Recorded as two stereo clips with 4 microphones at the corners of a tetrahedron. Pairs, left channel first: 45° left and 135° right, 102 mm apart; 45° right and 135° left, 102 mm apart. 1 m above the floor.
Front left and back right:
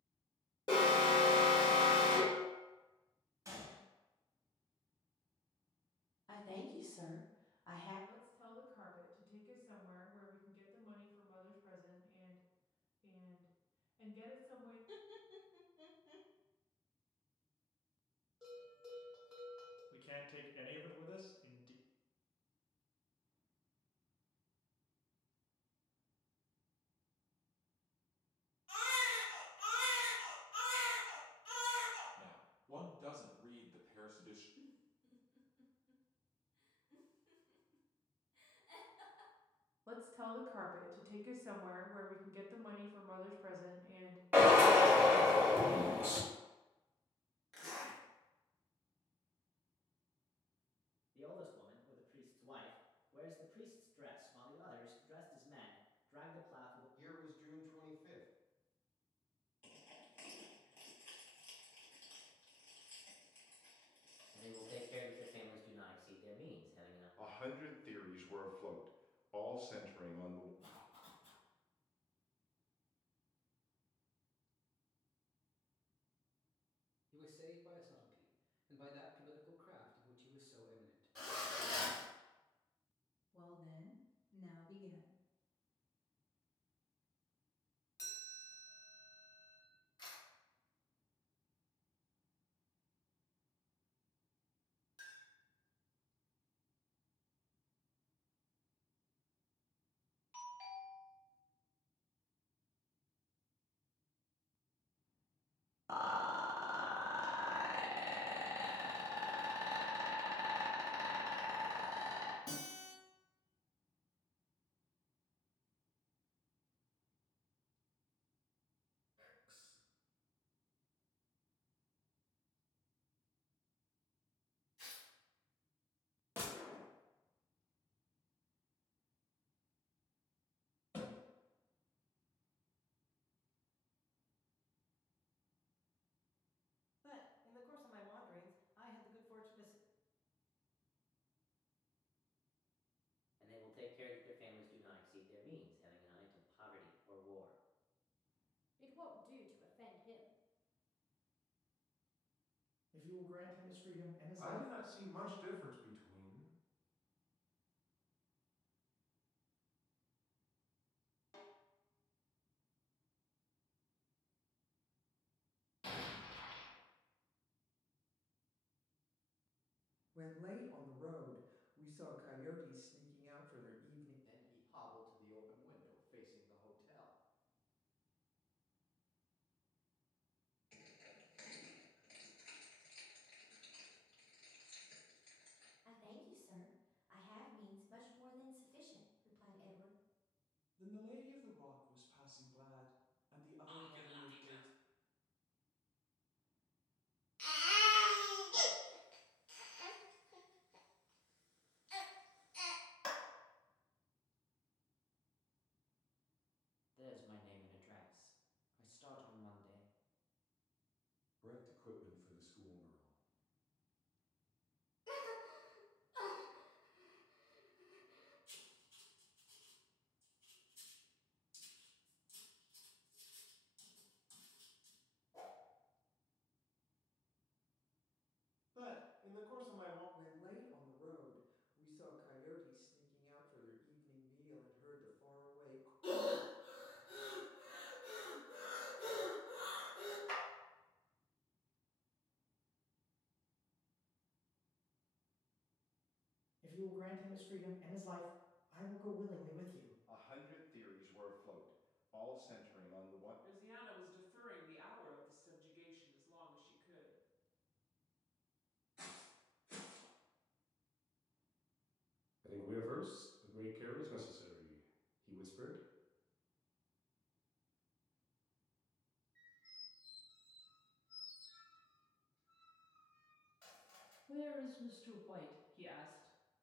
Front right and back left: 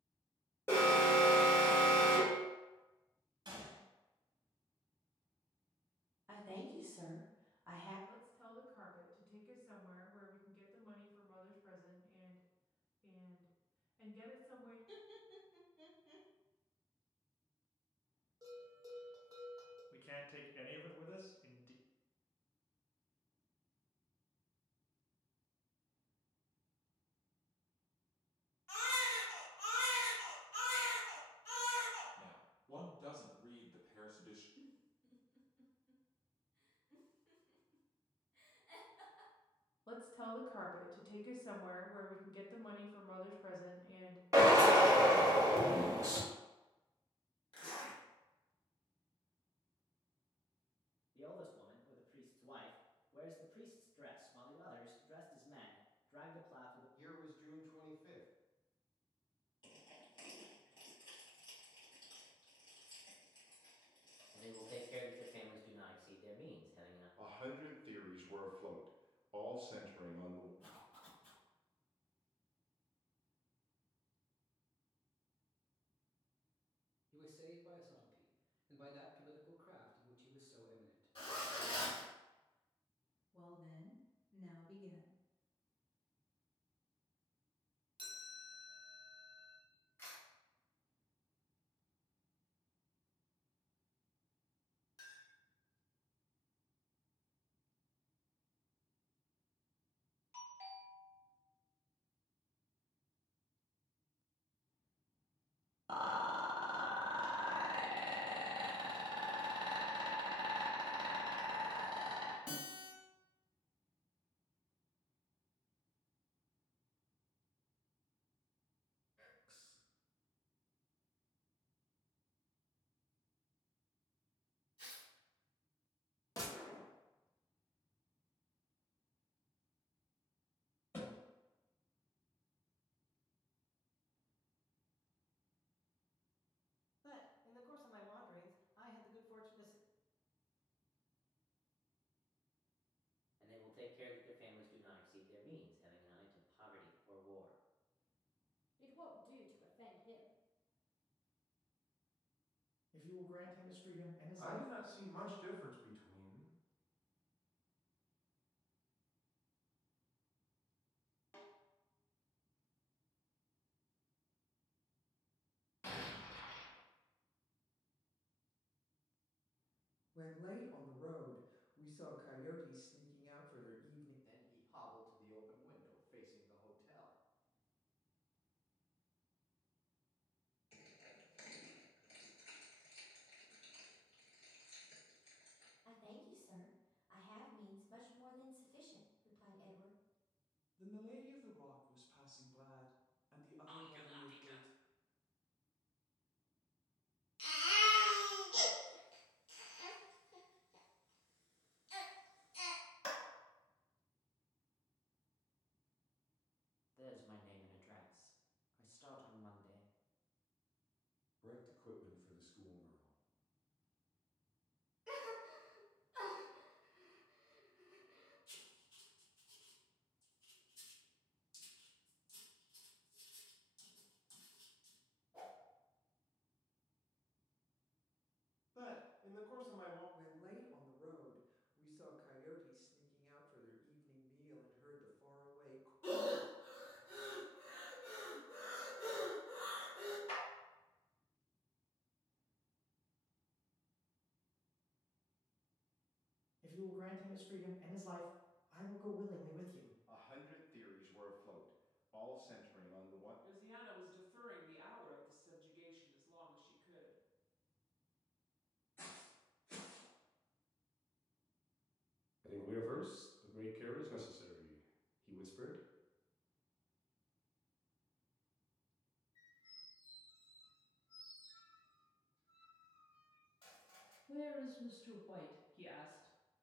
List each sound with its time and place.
0.7 s an alarm: 15° left, 1.1 m
3.5 s a gunshot: 170° left, 0.6 m
6.3 s a woman speaking: 75° left, 0.9 m
8.1 s a woman speaking: 35° left, 1.3 m
14.9 s laughter: 135° right, 0.9 m
18.4 s a bell: 145° left, 0.6 m
19.9 s a man speaking: 20° left, 0.5 m
28.7 s a baby crying: 20° left, 1.2 m
32.2 s a man speaking: 85° right, 1.3 m
34.6 s a giggle: 30° left, 1.2 m
39.9 s a woman speaking: 75° right, 0.6 m
44.3 s a drill: 170° left, 0.6 m
47.5 s a zipper: 45° right, 0.8 m
51.1 s a man speaking: 45° right, 0.9 m
57.0 s a man speaking: 5° right, 1.1 m
59.6 s crushing: 20° right, 1.1 m
64.3 s a man speaking: 10° right, 1.1 m
67.2 s a man speaking: 125° left, 0.6 m
70.6 s a zipper: 30° left, 1.2 m
77.1 s a man speaking: 175° left, 0.5 m
81.2 s a zipper: 40° right, 1.2 m
83.3 s a woman speaking: 45° left, 0.6 m
88.0 s a chime: 100° left, 0.6 m
90.0 s a camera shutter: 15° left, 0.8 m
95.0 s a clink: 95° right, 0.7 m
100.3 s a doorbell: 170° left, 0.8 m
105.9 s a rattle: 165° left, 0.5 m
112.5 s a guitar: 60° left, 1.0 m
119.2 s whispering: 125° right, 0.6 m
124.8 s tearing paper: 45° right, 1.5 m
126.4 s a gunshot: 75° right, 0.6 m
130.9 s a thud: 5° right, 0.8 m
137.0 s a man speaking: 20° right, 0.6 m
143.4 s a man speaking: 110° left, 0.7 m
148.8 s a woman speaking: 45° right, 0.7 m
152.9 s a man speaking: 80° right, 0.6 m
154.4 s a man speaking: 50° right, 1.3 m
161.3 s a snare drum: 15° left, 0.6 m
165.8 s an explosion: 20° left, 0.7 m
170.2 s a woman speaking: 75° right, 0.6 m
174.2 s a man speaking: 10° left, 0.8 m
180.7 s crushing: 35° right, 1.5 m
185.8 s a woman speaking: 70° right, 1.1 m
190.8 s a woman speaking: 140° right, 0.5 m
193.7 s whispering: 145° right, 0.5 m
197.4 s a baby crying: 30° right, 0.7 m
203.0 s a clap: 40° right, 1.5 m
207.0 s a woman speaking: 20° left, 0.6 m
211.4 s a man speaking: 10° right, 0.9 m
215.1 s a gasp: 55° left, 0.5 m
218.5 s writing: 80° right, 1.1 m
225.3 s a whoosh: 65° left, 0.9 m
228.8 s a man speaking: 100° right, 0.8 m
230.2 s a woman speaking: 40° left, 0.6 m
236.0 s breathing: 20° left, 1.0 m
240.3 s a clap: 40° right, 0.9 m
246.6 s a man speaking: 25° left, 1.2 m
250.1 s a man speaking: 10° left, 0.9 m
253.4 s a woman speaking: 160° left, 0.6 m
259.0 s footsteps: 70° right, 1.0 m; by 260.1 s 40° left, 1.1 m
262.4 s a man speaking: 145° right, 0.6 m
269.4 s a squeak: 35° right, 1.3 m
274.3 s a woman speaking: 40° right, 1.6 m